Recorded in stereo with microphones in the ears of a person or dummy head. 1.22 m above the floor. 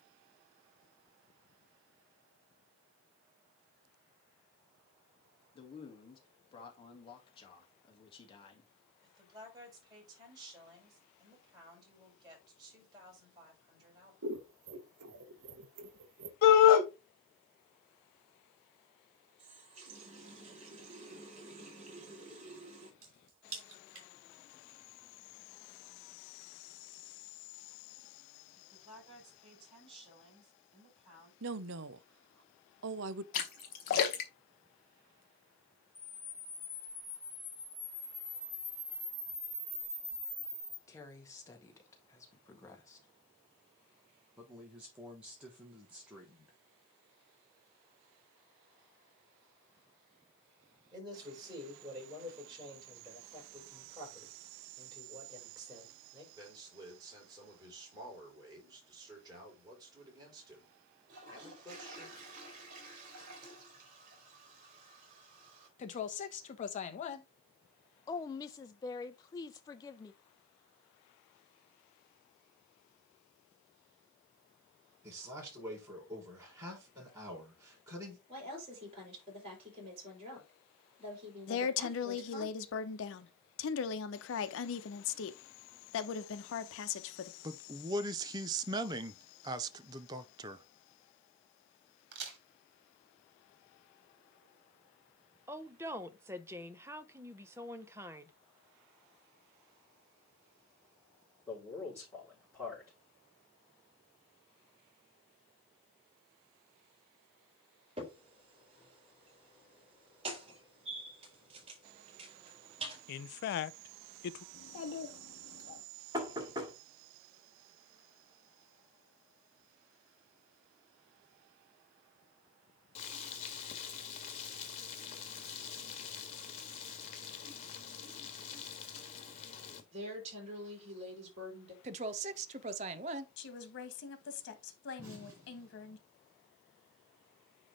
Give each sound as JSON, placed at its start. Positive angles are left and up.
{"t": 5.5, "sound": "a man speaking", "side_deg": 30, "distance_m": 1.9}
{"t": 9.0, "sound": "a woman speaking", "side_deg": -20, "distance_m": 5.0}
{"t": 14.2, "sound": "scissors", "side_deg": -80, "distance_m": 1.1}
{"t": 16.4, "sound": "a shout", "side_deg": 55, "distance_m": 2.0}
{"t": 19.4, "sound": "a running tap", "side_deg": -35, "distance_m": 2.0}
{"t": 23.0, "sound": "a crack", "side_deg": -40, "distance_m": 4.0}
{"t": 28.6, "sound": "a woman speaking", "side_deg": -30, "distance_m": 5.5}
{"t": 31.4, "sound": "a woman speaking", "side_deg": -65, "distance_m": 0.6}
{"t": 33.3, "sound": "a splash", "side_deg": 30, "distance_m": 0.8}
{"t": 36.0, "sound": "a camera shutter", "side_deg": 15, "distance_m": 2.5}
{"t": 40.9, "sound": "a woman speaking", "side_deg": 15, "distance_m": 1.7}
{"t": 44.4, "sound": "a man speaking", "side_deg": -5, "distance_m": 1.3}
{"t": 50.9, "sound": "a man speaking", "side_deg": -25, "distance_m": 4.5}
{"t": 56.3, "sound": "a man speaking", "side_deg": -20, "distance_m": 4.0}
{"t": 61.1, "sound": "a toilet flushing", "side_deg": -50, "distance_m": 3.5}
{"t": 65.8, "sound": "a woman speaking", "side_deg": 40, "distance_m": 1.1}
{"t": 68.1, "sound": "a woman speaking", "side_deg": 20, "distance_m": 0.6}
{"t": 75.0, "sound": "a man speaking", "side_deg": -15, "distance_m": 5.0}
{"t": 78.3, "sound": "a woman speaking", "side_deg": -35, "distance_m": 5.0}
{"t": 81.5, "sound": "a woman speaking", "side_deg": 70, "distance_m": 1.0}
{"t": 87.4, "sound": "a man speaking", "side_deg": -20, "distance_m": 0.6}
{"t": 92.1, "sound": "a crack", "side_deg": -60, "distance_m": 2.5}
{"t": 95.5, "sound": "a woman speaking", "side_deg": -15, "distance_m": 0.8}
{"t": 101.5, "sound": "a man speaking", "side_deg": 10, "distance_m": 3.0}
{"t": 108.0, "sound": "a crack", "side_deg": -35, "distance_m": 4.0}
{"t": 113.1, "sound": "a man speaking", "side_deg": 55, "distance_m": 0.5}
{"t": 114.5, "sound": "a child speaking", "side_deg": 65, "distance_m": 1.0}
{"t": 116.1, "sound": "knocking", "side_deg": -20, "distance_m": 1.8}
{"t": 123.0, "sound": "boiling", "side_deg": 35, "distance_m": 1.2}
{"t": 129.9, "sound": "a woman speaking", "side_deg": -35, "distance_m": 3.5}
{"t": 131.8, "sound": "a woman speaking", "side_deg": -35, "distance_m": 0.7}
{"t": 133.4, "sound": "a woman speaking", "side_deg": 60, "distance_m": 1.9}
{"t": 135.0, "sound": "an explosion", "side_deg": -15, "distance_m": 4.5}